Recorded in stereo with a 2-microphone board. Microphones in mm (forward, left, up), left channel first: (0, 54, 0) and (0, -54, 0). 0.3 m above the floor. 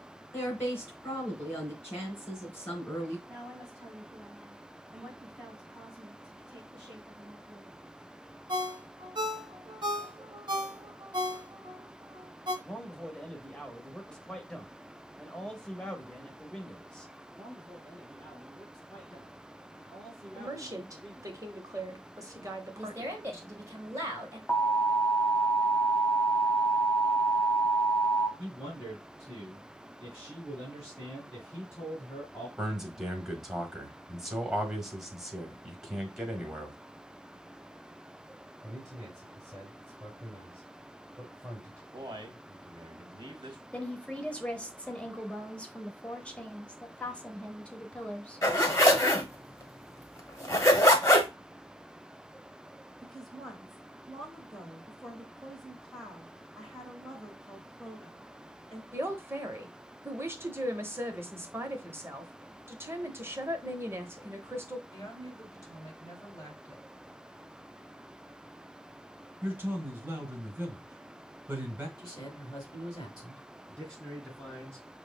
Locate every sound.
0.3 s a woman speaking: 20° left (ahead or behind), 3 m
3.3 s a woman speaking: 10° left (ahead or behind), 2.5 m
8.5 s a ringtone: 40° right (ahead or behind), 1.0 m
12.7 s a man speaking: 5° left (ahead or behind), 0.9 m
17.4 s a man speaking: 10° left (ahead or behind), 3.5 m
20.4 s a woman speaking: 30° right (ahead or behind), 1.0 m
22.8 s a woman speaking: 25° right (ahead or behind), 1.9 m
24.5 s an alarm: 25° left (ahead or behind), 1.4 m
28.4 s a man speaking: 25° left (ahead or behind), 2 m
32.6 s a man speaking: 5° right (ahead or behind), 1.5 m
38.6 s a man speaking: 5° left (ahead or behind), 1.8 m
41.9 s a man speaking: 40° right (ahead or behind), 1.5 m
43.7 s a woman speaking: 10° left (ahead or behind), 1.0 m
48.4 s a zipper: 25° left (ahead or behind), 1.2 m
53.0 s a woman speaking: centre (ahead or behind), 1.2 m
58.9 s a man speaking: 25° right (ahead or behind), 0.9 m
64.9 s a woman speaking: 30° left (ahead or behind), 2.0 m
69.4 s a man speaking: 20° right (ahead or behind), 1.4 m
72.0 s a man speaking: 35° left (ahead or behind), 1.5 m
73.7 s a man speaking: 10° left (ahead or behind), 3.5 m